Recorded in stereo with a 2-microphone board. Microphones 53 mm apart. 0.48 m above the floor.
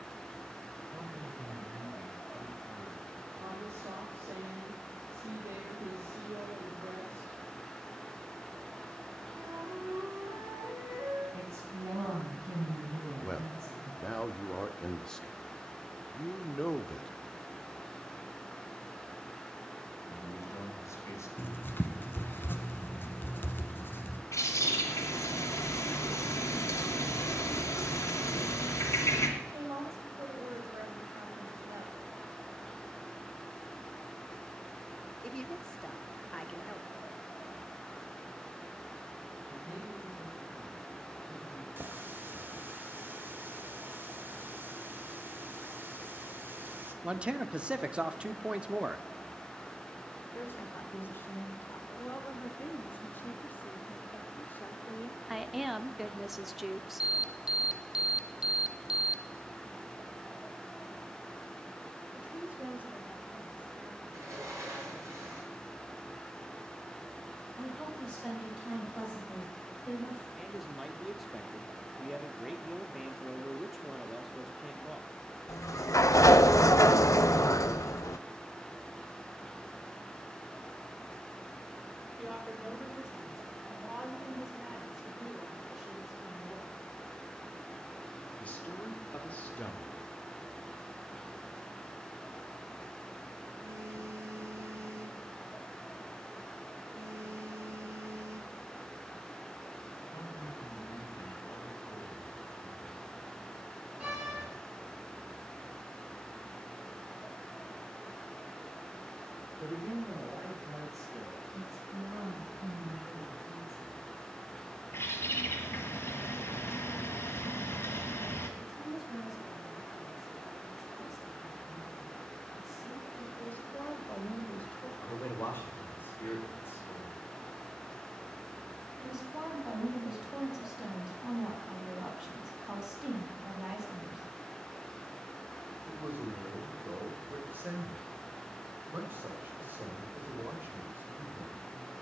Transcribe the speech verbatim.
On the soft sand, see there his seal and breast. It's one human being. Well, now you are in the sky. You know better. If you get stuck, I can help. Montana Pacific's off two points more. First, I thought he was ashamed to talk well over her goodness when she perceived him catching sharply. I am good, Missus Jukes. The trees rose overhead and cleared. We hope you spend your time pleasantly. We must. And as might be expected, we had a great deal of banter over which one of us was Kent Buck. He offered no resistance, and pausing in his madness, he realized that she was unmoored. The story of a stone. The beginning of a lifelike story. It's beyond human fancy. The trees rose overhead and swept and twisted like water. It seemed that there was blood or wind was twisted. The wind washes me, the spirit of its soul. It is formed by one of those torrents of stones flung up by the eruptions, caused steam by the ice layers. It was a low, dull, quick sound. Much such a sound as a large hailstone does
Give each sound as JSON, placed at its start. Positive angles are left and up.
{"t": 0.9, "sound": "a man speaking", "side_deg": -5, "distance_m": 1.6}
{"t": 3.4, "sound": "a woman speaking", "side_deg": -60, "distance_m": 2.0}
{"t": 9.3, "sound": "a flute", "side_deg": -70, "distance_m": 4.0}
{"t": 11.3, "sound": "a woman speaking", "side_deg": -55, "distance_m": 3.5}
{"t": 13.2, "sound": "a man speaking", "side_deg": 10, "distance_m": 0.7}
{"t": 20.1, "sound": "a man speaking", "side_deg": 60, "distance_m": 2.5}
{"t": 21.4, "sound": "writing", "side_deg": 40, "distance_m": 1.0}
{"t": 24.3, "sound": "a bird", "side_deg": 60, "distance_m": 2.5}
{"t": 29.4, "sound": "a woman speaking", "side_deg": -70, "distance_m": 2.5}
{"t": 35.2, "sound": "a woman speaking", "side_deg": 15, "distance_m": 0.8}
{"t": 39.5, "sound": "a man speaking", "side_deg": -25, "distance_m": 5.5}
{"t": 41.8, "sound": "a running tap", "side_deg": -40, "distance_m": 1.0}
{"t": 47.0, "sound": "a man speaking", "side_deg": -20, "distance_m": 0.7}
{"t": 50.2, "sound": "a woman speaking", "side_deg": 45, "distance_m": 1.6}
{"t": 51.9, "sound": "a woman speaking", "side_deg": 35, "distance_m": 1.2}
{"t": 55.3, "sound": "a woman speaking", "side_deg": -5, "distance_m": 0.7}
{"t": 57.0, "sound": "an alarm", "side_deg": -15, "distance_m": 0.5}
{"t": 62.1, "sound": "a woman speaking", "side_deg": -25, "distance_m": 2.0}
{"t": 64.1, "sound": "a sliding door", "side_deg": -75, "distance_m": 7.5}
{"t": 67.6, "sound": "a woman speaking", "side_deg": -15, "distance_m": 2.5}
{"t": 70.3, "sound": "a man speaking", "side_deg": 0, "distance_m": 0.9}
{"t": 75.5, "sound": "a sliding door", "side_deg": 80, "distance_m": 0.5}
{"t": 82.2, "sound": "a woman speaking", "side_deg": -5, "distance_m": 2.0}
{"t": 88.4, "sound": "a man speaking", "side_deg": 25, "distance_m": 1.2}
{"t": 93.6, "sound": "a phone buzzing", "side_deg": -65, "distance_m": 1.5}
{"t": 100.1, "sound": "a man speaking", "side_deg": 65, "distance_m": 3.0}
{"t": 104.0, "sound": "a door slam", "side_deg": -25, "distance_m": 5.5}
{"t": 109.6, "sound": "a man speaking", "side_deg": -75, "distance_m": 6.0}
{"t": 111.5, "sound": "a woman speaking", "side_deg": -65, "distance_m": 2.5}
{"t": 114.9, "sound": "a bird", "side_deg": 50, "distance_m": 1.6}
{"t": 118.6, "sound": "a woman speaking", "side_deg": -5, "distance_m": 3.5}
{"t": 123.4, "sound": "a woman speaking", "side_deg": 25, "distance_m": 2.0}
{"t": 125.0, "sound": "a man speaking", "side_deg": 40, "distance_m": 2.5}
{"t": 129.0, "sound": "a woman speaking", "side_deg": -15, "distance_m": 4.0}
{"t": 135.9, "sound": "a man speaking", "side_deg": -40, "distance_m": 2.5}